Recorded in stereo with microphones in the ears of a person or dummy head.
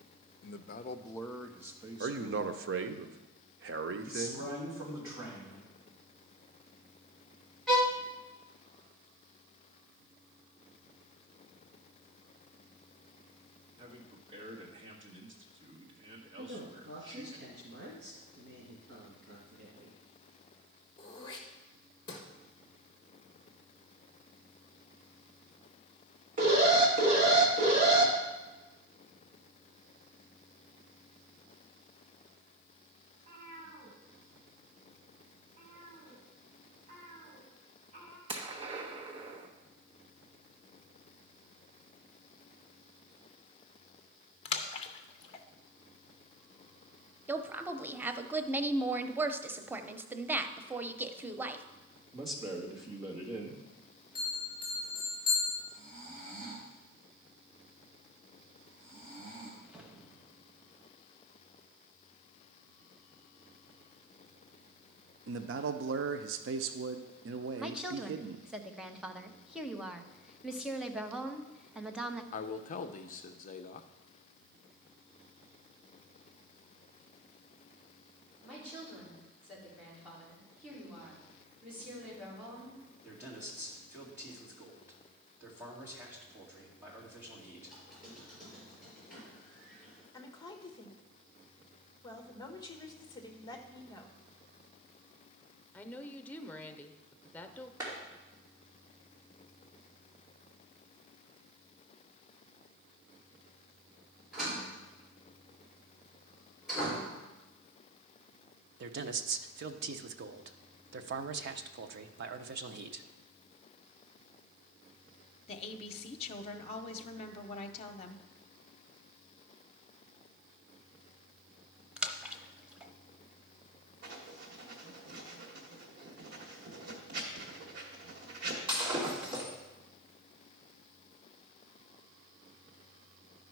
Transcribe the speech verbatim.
In the battle blur, his face... Are you not afraid of Harry, then? He sprang from the train. Having prepared at Hampton Institute and elsewhere... I'll just catch mice, demanded Tom confidently. You'll probably have a good many more and worse disappointments than that before you get through life. Must bear it if you let it in. In the battle blur, his face would, in a way, My children, be hidden. Said the grandfather, here you are, Monsieur le Baron and Madame la... I will tell thee, said Zadok. My children, said the grandfather, here you are, Monsieur le Baron. They're dentists, filled teeth with gold. They're farmers hatched poultry by artificial heat. I'm inclined to think. Well, the moment you reach the city, let me know. I know you do, Mirandy. That don't... They're dentists, filled teeth with gold. They're farmers hatched poultry by artificial heat. The A B C children always remember what I tell them.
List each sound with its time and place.
0.4 s a man speaking: 65° left (ahead or behind), 0.6 m; by 3.0 s 35° right (ahead or behind), 1.5 m
2.0 s a man speaking: 65° right (ahead or behind), 0.7 m
4.0 s a man speaking: 15° right (ahead or behind), 3.5 m
7.7 s a violin: 5° left (ahead or behind), 0.7 m
13.8 s a man speaking: 35° right (ahead or behind), 1.6 m
16.4 s a man speaking: 70° right (ahead or behind), 3 m
21.0 s throat clearing: 30° left (ahead or behind), 1.2 m
26.4 s an alarm: 45° right (ahead or behind), 1.7 m
33.1 s a cat meowing: 45° right (ahead or behind), 4 m
38.3 s a gunshot: 30° right (ahead or behind), 0.9 m
44.5 s a splash: 40° left (ahead or behind), 0.6 m
47.3 s a woman speaking: 15° right (ahead or behind), 0.6 m
52.1 s a man speaking: 25° right (ahead or behind), 1.7 m
54.1 s a bell: 30° left (ahead or behind), 2.5 m
55.7 s snoring: 20° right (ahead or behind), 4 m
59.6 s a whoosh: 5° right (ahead or behind), 1.0 m
65.3 s a man speaking: 75° right (ahead or behind), 0.5 m
67.6 s a woman speaking: 5° right (ahead or behind), 0.7 m
72.3 s a man speaking: 45° left (ahead or behind), 0.5 m
78.4 s a woman speaking: 10° right (ahead or behind), 4 m
83.0 s a man speaking: 10° right (ahead or behind), 2 m
87.7 s a squeak: centre (ahead or behind), 4.5 m
90.1 s a woman speaking: 25° left (ahead or behind), 1.1 m
95.7 s a woman speaking: 5° left (ahead or behind), 0.6 m
97.8 s a clap: 20° right (ahead or behind), 3 m
104.3 s a door slam: centre (ahead or behind), 5 m
108.8 s a man speaking: 65° right (ahead or behind), 0.7 m
115.5 s a woman speaking: 35° left (ahead or behind), 0.6 m
122.0 s a splash: 10° right (ahead or behind), 0.7 m
124.0 s writing: 55° right (ahead or behind), 1.6 m
128.7 s breaking glass: 25° right (ahead or behind), 1.9 m